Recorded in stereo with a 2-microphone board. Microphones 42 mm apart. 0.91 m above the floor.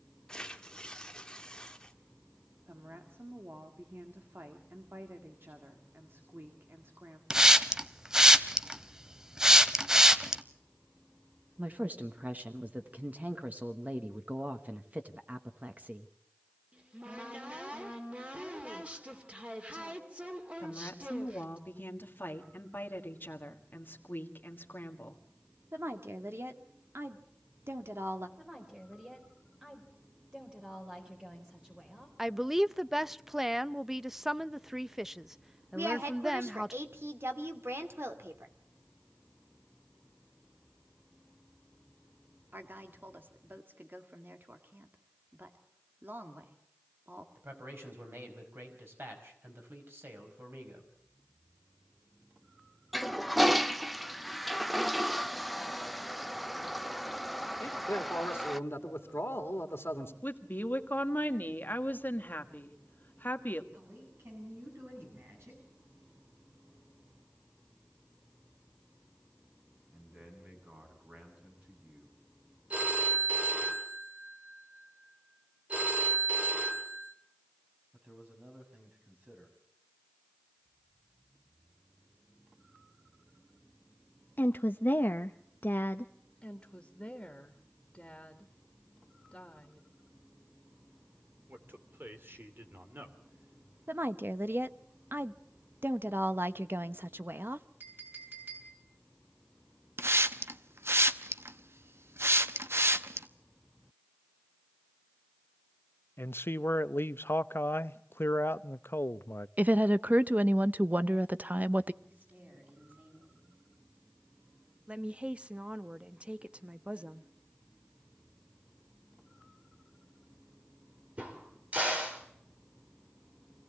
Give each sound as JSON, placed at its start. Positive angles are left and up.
{"t": 0.3, "sound": "tearing paper", "side_deg": 20, "distance_m": 1.3}
{"t": 2.7, "sound": "a woman speaking", "side_deg": -65, "distance_m": 2.0}
{"t": 7.3, "sound": "a hiss", "side_deg": -15, "distance_m": 0.8}
{"t": 11.6, "sound": "a woman speaking", "side_deg": -40, "distance_m": 1.2}
{"t": 16.7, "sound": "a cupboard door", "side_deg": -35, "distance_m": 2.5}
{"t": 20.6, "sound": "a woman speaking", "side_deg": 50, "distance_m": 1.8}
{"t": 25.7, "sound": "a woman speaking", "side_deg": -75, "distance_m": 1.9}
{"t": 28.4, "sound": "a woman speaking", "side_deg": -25, "distance_m": 4.0}
{"t": 32.2, "sound": "a woman speaking", "side_deg": -5, "distance_m": 0.5}
{"t": 35.8, "sound": "a woman speaking", "side_deg": -75, "distance_m": 2.0}
{"t": 42.5, "sound": "a woman speaking", "side_deg": -50, "distance_m": 2.0}
{"t": 47.4, "sound": "a man speaking", "side_deg": -65, "distance_m": 5.0}
{"t": 52.9, "sound": "a toilet flushing", "side_deg": 0, "distance_m": 0.6}
{"t": 57.6, "sound": "a man speaking", "side_deg": 70, "distance_m": 2.0}
{"t": 60.2, "sound": "a woman speaking", "side_deg": 50, "distance_m": 1.4}
{"t": 63.7, "sound": "a man speaking", "side_deg": -80, "distance_m": 8.0}
{"t": 69.9, "sound": "a man speaking", "side_deg": -45, "distance_m": 7.5}
{"t": 72.7, "sound": "a phone ringing", "side_deg": -35, "distance_m": 3.0}
{"t": 77.9, "sound": "a man speaking", "side_deg": -40, "distance_m": 5.5}
{"t": 84.4, "sound": "a woman speaking", "side_deg": 50, "distance_m": 0.6}
{"t": 86.4, "sound": "a woman speaking", "side_deg": 25, "distance_m": 1.8}
{"t": 91.5, "sound": "a man speaking", "side_deg": -55, "distance_m": 2.5}
{"t": 93.9, "sound": "a woman speaking", "side_deg": -60, "distance_m": 0.9}
{"t": 97.8, "sound": "a clink", "side_deg": -55, "distance_m": 6.5}
{"t": 100.0, "sound": "a hiss", "side_deg": -75, "distance_m": 0.9}
{"t": 106.2, "sound": "a man speaking", "side_deg": 65, "distance_m": 0.6}
{"t": 109.6, "sound": "a woman speaking", "side_deg": -40, "distance_m": 0.6}
{"t": 112.0, "sound": "a woman speaking", "side_deg": -50, "distance_m": 7.5}
{"t": 114.9, "sound": "a woman speaking", "side_deg": -25, "distance_m": 0.9}
{"t": 121.2, "sound": "a crack", "side_deg": -35, "distance_m": 4.0}